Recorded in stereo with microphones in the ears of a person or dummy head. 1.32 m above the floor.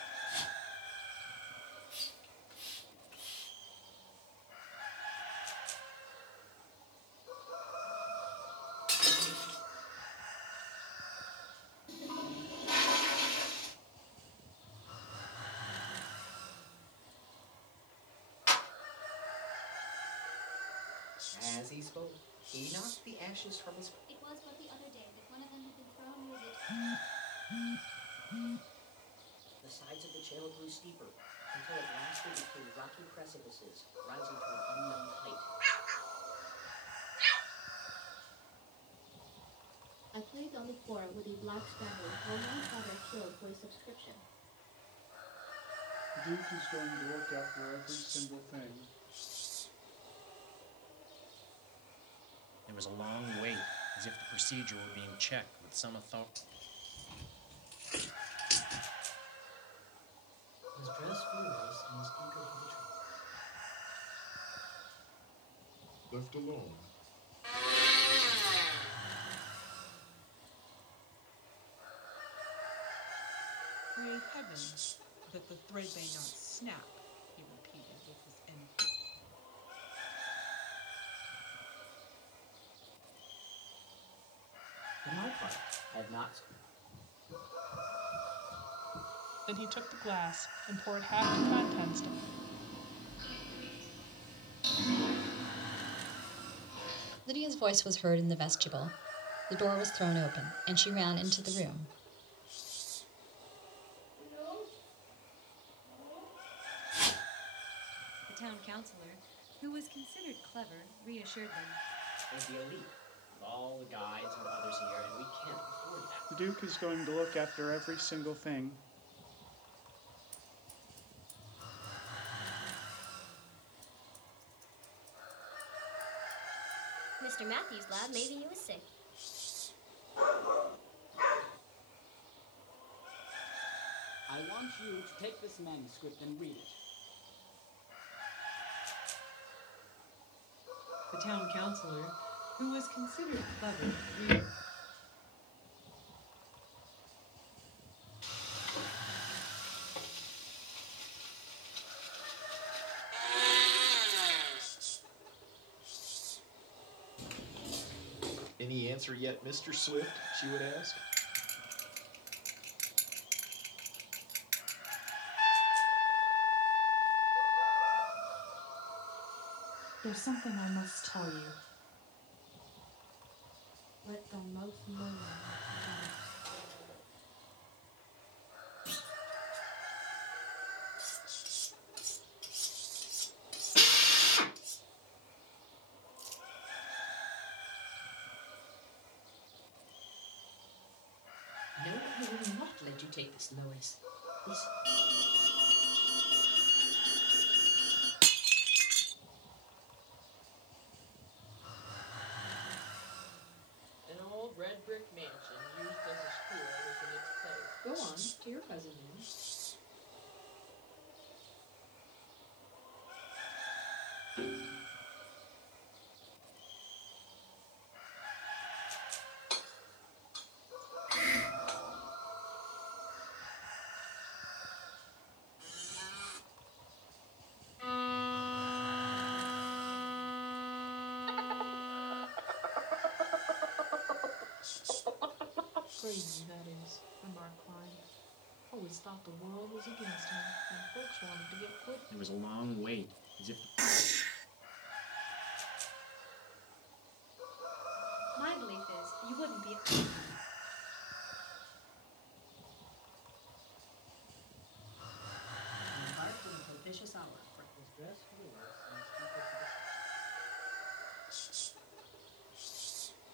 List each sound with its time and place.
0.3 s a whoosh: 10° right (ahead or behind), 6.5 m
1.9 s a splash: 5° right (ahead or behind), 3.5 m
8.9 s breaking glass: centre (ahead or behind), 3.5 m
11.9 s a toilet flushing: 25° left (ahead or behind), 2 m
18.5 s a clap: 15° left (ahead or behind), 2.5 m
21.3 s a man speaking: 15° right (ahead or behind), 2 m
24.1 s a woman speaking: 25° left (ahead or behind), 3.5 m
26.7 s a phone buzzing: 45° left (ahead or behind), 0.6 m
29.6 s a man speaking: 5° right (ahead or behind), 5.5 m
35.6 s an explosion: 50° right (ahead or behind), 0.6 m
40.1 s a woman speaking: 25° right (ahead or behind), 5 m
46.1 s a man speaking: 20° right (ahead or behind), 5.5 m
52.7 s a man speaking: 55° right (ahead or behind), 0.7 m
56.4 s tearing paper: 5° left (ahead or behind), 4 m
60.7 s a man speaking: 55° left (ahead or behind), 2 m
66.1 s a man speaking: 55° left (ahead or behind), 2 m
67.4 s a blender: centre (ahead or behind), 2 m
74.0 s a woman speaking: 80° left, 1.2 m
78.8 s cutlery clinking: 30° left (ahead or behind), 3 m
85.0 s a man speaking: 25° right (ahead or behind), 5.5 m
86.5 s running footsteps: 10° left (ahead or behind), 3.5 m; by 89.1 s 30° right (ahead or behind), 3 m
89.5 s a woman speaking: 30° right (ahead or behind), 0.8 m
91.1 s dripping: 15° left (ahead or behind), 3 m
97.3 s a woman speaking: 25° right (ahead or behind), 0.7 m
104.2 s a child speaking: 30° right (ahead or behind), 4 m
106.9 s a whoosh: 5° right (ahead or behind), 3 m
108.3 s a woman speaking: 50° right (ahead or behind), 1.0 m
112.3 s a man speaking: 15° right (ahead or behind), 3 m
116.3 s a man speaking: 10° right (ahead or behind), 0.7 m
120.3 s scissors: 15° right (ahead or behind), 1.2 m
127.2 s a woman speaking: 50° right (ahead or behind), 0.9 m
130.2 s a shout: 55° left (ahead or behind), 0.8 m
134.3 s a man speaking: 75° left (ahead or behind), 0.7 m
141.1 s a woman speaking: 60° left (ahead or behind), 1.8 m
143.3 s a drawer: 35° left (ahead or behind), 2 m
148.2 s frying: 35° left (ahead or behind), 1.1 m
153.1 s a blender: 35° right (ahead or behind), 0.6 m
157.2 s footsteps: 45° left (ahead or behind), 1.8 m; by 158.5 s 5° right (ahead or behind), 1.3 m
158.6 s a man speaking: 20° right (ahead or behind), 1.1 m
161.1 s a bell: 15° right (ahead or behind), 1.0 m
165.4 s a trumpet: 40° left (ahead or behind), 2 m
170.0 s a woman speaking: 35° left (ahead or behind), 0.9 m
174.0 s a woman speaking: 20° right (ahead or behind), 4.5 m
176.4 s a gunshot: 5° left (ahead or behind), 4.5 m
178.8 s a clunk: 10° left (ahead or behind), 3 m
181.0 s cutlery clinking: 15° left (ahead or behind), 3 m
183.8 s a drill: 35° left (ahead or behind), 1.6 m
186.2 s crumpling: 10° left (ahead or behind), 1.3 m
191.8 s a woman speaking: 50° left (ahead or behind), 2 m
194.8 s an alarm: 25° right (ahead or behind), 4.5 m
198.2 s dishes clattering: 30° right (ahead or behind), 0.6 m
204.0 s a woman speaking: 10° right (ahead or behind), 2 m
207.8 s a woman speaking: 25° right (ahead or behind), 4.5 m
214.4 s a piano: 20° right (ahead or behind), 6 m
219.5 s hammering: 30° left (ahead or behind), 2.5 m
221.1 s a hiss: 25° right (ahead or behind), 4 m
225.6 s a squeak: 15° right (ahead or behind), 4.5 m
227.8 s a violin: 5° left (ahead or behind), 1.1 m
231.3 s laughter: 25° right (ahead or behind), 0.8 m
236.0 s a woman speaking: 10° right (ahead or behind), 1.8 m
242.1 s a man speaking: 85° left, 1.3 m
243.8 s a gunshot: 55° right (ahead or behind), 0.7 m
248.4 s a woman speaking: 45° left (ahead or behind), 2 m
249.8 s a camera shutter: 20° left (ahead or behind), 2.5 m
255.9 s a man speaking: 70° left (ahead or behind), 2 m
257.7 s a man speaking: 30° right (ahead or behind), 3 m